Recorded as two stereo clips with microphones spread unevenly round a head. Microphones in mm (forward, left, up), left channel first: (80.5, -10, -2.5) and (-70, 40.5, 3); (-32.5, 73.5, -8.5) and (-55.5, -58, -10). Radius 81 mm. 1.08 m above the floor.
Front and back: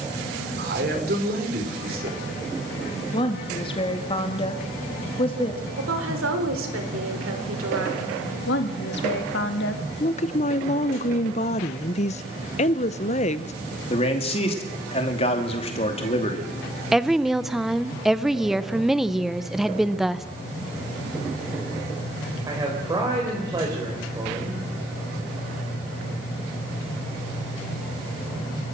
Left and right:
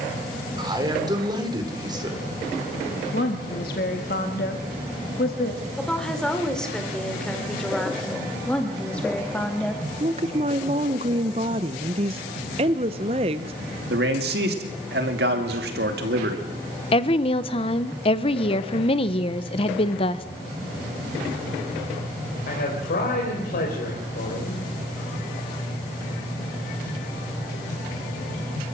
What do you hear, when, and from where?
0.6 s a man speaking: 160° right, 4 m
3.1 s a woman speaking: 40° left, 1.7 m
5.8 s a woman speaking: 165° left, 4 m
8.5 s a woman speaking: 5° right, 2 m
10.0 s a woman speaking: 55° right, 0.7 m
13.9 s a man speaking: 75° right, 2.5 m
16.9 s a woman speaking: 75° left, 0.7 m
22.5 s a man speaking: 95° left, 4 m